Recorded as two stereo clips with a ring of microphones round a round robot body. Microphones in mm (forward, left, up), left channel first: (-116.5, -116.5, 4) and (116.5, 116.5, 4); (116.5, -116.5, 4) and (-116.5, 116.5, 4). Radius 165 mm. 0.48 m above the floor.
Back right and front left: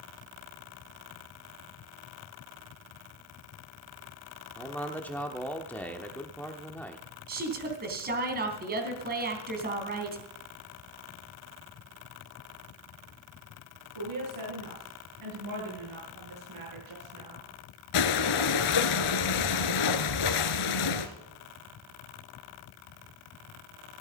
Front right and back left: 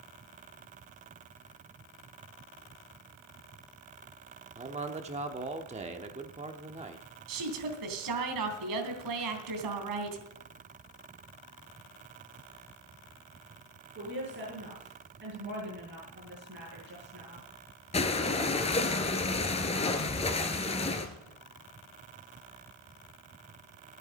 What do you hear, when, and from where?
4.5 s a man speaking: 150° left, 1.0 m
7.3 s a woman speaking: 110° left, 3.5 m
13.9 s a woman speaking: 75° left, 7.5 m
17.9 s breathing: 115° right, 1.2 m